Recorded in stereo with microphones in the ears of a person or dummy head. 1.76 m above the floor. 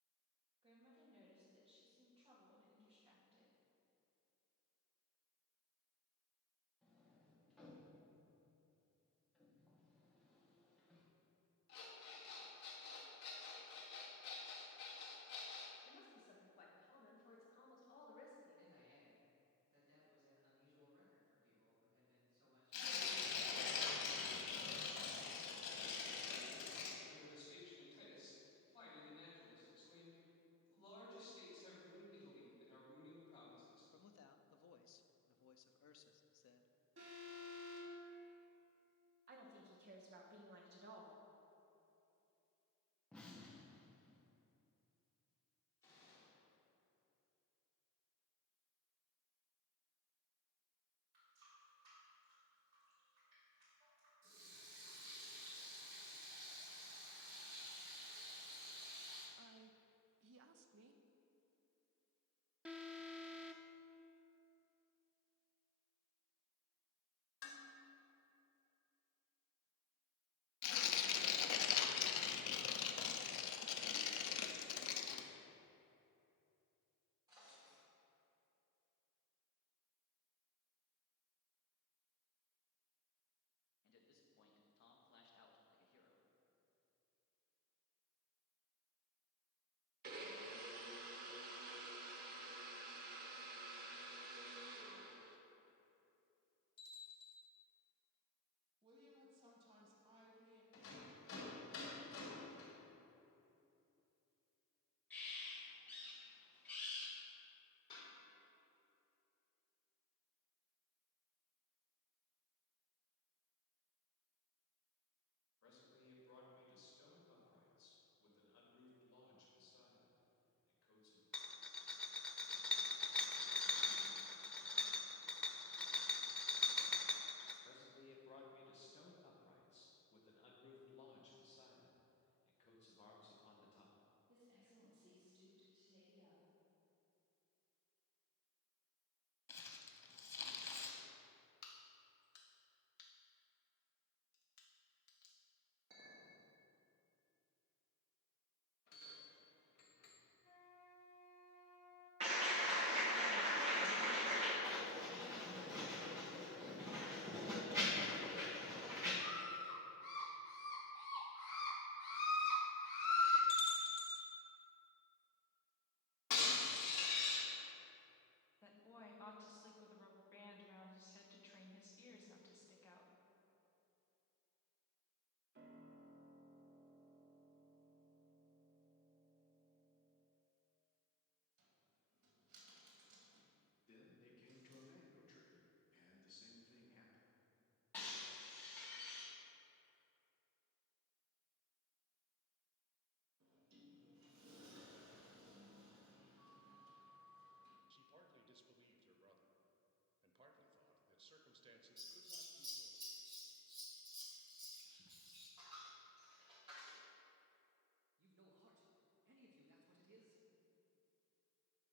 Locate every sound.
0.6 s a woman speaking: 30° right (ahead or behind), 2 m
6.8 s a sliding door: centre (ahead or behind), 1.8 m
11.7 s an alarm clock: 55° left (ahead or behind), 1.8 m
15.8 s a woman speaking: 40° left (ahead or behind), 1.3 m
18.6 s a man speaking: 55° right (ahead or behind), 2.5 m
22.7 s tearing paper: 65° left (ahead or behind), 1.9 m
27.0 s a man speaking: 30° left (ahead or behind), 3 m
33.9 s a man speaking: 75° left (ahead or behind), 0.6 m
37.0 s an alarm: 75° right (ahead or behind), 2 m
39.3 s a woman speaking: 50° right (ahead or behind), 1.0 m
43.1 s an explosion: 5° left (ahead or behind), 1.0 m
45.8 s a gunshot: 20° left (ahead or behind), 2.5 m
51.1 s a running tap: 50° right (ahead or behind), 3 m
54.2 s a running tap: 50° right (ahead or behind), 1.7 m
59.4 s a woman speaking: 65° right (ahead or behind), 0.5 m
62.6 s an alarm: 5° right (ahead or behind), 0.5 m
67.4 s dishes clattering: 65° left (ahead or behind), 1.7 m
70.6 s tearing paper: 75° left (ahead or behind), 0.7 m
77.3 s a drawer: 25° right (ahead or behind), 1.7 m
83.8 s a man speaking: 60° left (ahead or behind), 1.0 m
90.0 s a blender: 50° right (ahead or behind), 1.0 m
96.8 s a bell: 75° left (ahead or behind), 1.3 m
98.8 s a woman speaking: 25° right (ahead or behind), 1.1 m
100.7 s a rattle: 70° left (ahead or behind), 3 m
105.1 s a bird: 5° left (ahead or behind), 2.5 m
107.9 s a snare drum: 35° left (ahead or behind), 3 m
115.6 s a man speaking: 80° left, 3 m
121.3 s a rattle: 5° left (ahead or behind), 0.7 m
127.6 s a man speaking: 30° left (ahead or behind), 1.0 m
134.3 s a woman speaking: 65° right (ahead or behind), 2.5 m
139.5 s crumpling: 15° left (ahead or behind), 0.9 m
141.6 s a crack: 50° left (ahead or behind), 0.9 m
145.9 s a clink: 60° right (ahead or behind), 2.0 m
148.9 s a bell: 50° left (ahead or behind), 1.2 m
150.4 s a flute: 30° left (ahead or behind), 0.9 m
152.2 s a clap: 35° right (ahead or behind), 1.4 m
154.6 s writing: 15° right (ahead or behind), 1.9 m
159.2 s a scream: 80° left, 2.5 m
163.5 s a bell: 60° left (ahead or behind), 1.4 m
166.3 s breaking glass: 55° left (ahead or behind), 2.5 m
168.6 s a woman speaking: 15° left (ahead or behind), 1.2 m
175.6 s a piano: 55° right (ahead or behind), 0.9 m
181.6 s a cupboard door: 65° right (ahead or behind), 2 m
183.9 s a man speaking: 35° left (ahead or behind), 1.6 m
187.9 s breaking glass: 10° left (ahead or behind), 2 m
193.4 s a sliding door: 80° right, 1.5 m
197.9 s a man speaking: 25° right (ahead or behind), 0.8 m
202.0 s scissors: 25° right (ahead or behind), 1.0 m
205.6 s a dropped coin: 25° right (ahead or behind), 2 m
208.2 s a man speaking: 60° right (ahead or behind), 0.8 m